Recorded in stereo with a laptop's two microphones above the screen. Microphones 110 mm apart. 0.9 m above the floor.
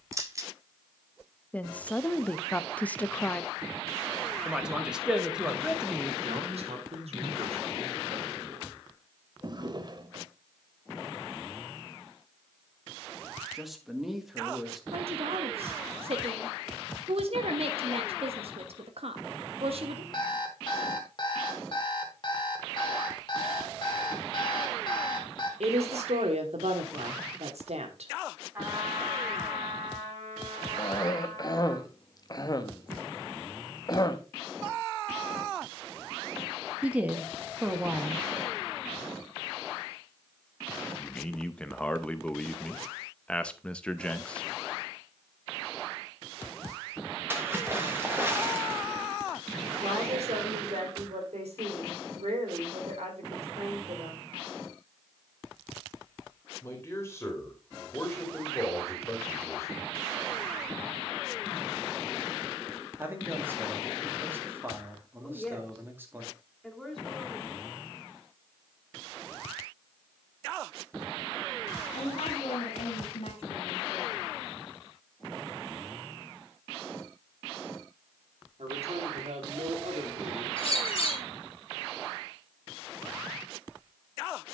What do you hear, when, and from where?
0.1 s keys jangling: 30° right (ahead or behind), 1.6 m
1.5 s a woman speaking: 15° left (ahead or behind), 0.6 m
4.5 s a man speaking: 10° right (ahead or behind), 1.3 m
6.2 s a man speaking: 70° right (ahead or behind), 2.5 m
9.4 s a drawer: 40° right (ahead or behind), 0.7 m
13.5 s a man speaking: centre (ahead or behind), 1.1 m
14.9 s a woman speaking: 65° right (ahead or behind), 1.3 m
20.1 s an alarm clock: 45° left (ahead or behind), 1.3 m
25.6 s a woman speaking: 75° right (ahead or behind), 1.9 m
28.5 s a trumpet: 30° right (ahead or behind), 6 m
30.8 s a cough: 35° left (ahead or behind), 0.8 m
36.8 s a woman speaking: 15° right (ahead or behind), 1.0 m
41.0 s a man speaking: 10° left (ahead or behind), 0.6 m
47.3 s a splash: 20° right (ahead or behind), 1.3 m
49.8 s a woman speaking: 75° right (ahead or behind), 3.5 m
56.6 s a man speaking: 20° left (ahead or behind), 3 m
63.0 s a man speaking: 20° right (ahead or behind), 2 m
65.2 s a woman speaking: centre (ahead or behind), 3 m
71.9 s a woman speaking: 75° left (ahead or behind), 2.5 m
78.6 s a man speaking: 75° right (ahead or behind), 2.5 m
80.6 s a bird: 55° left (ahead or behind), 3 m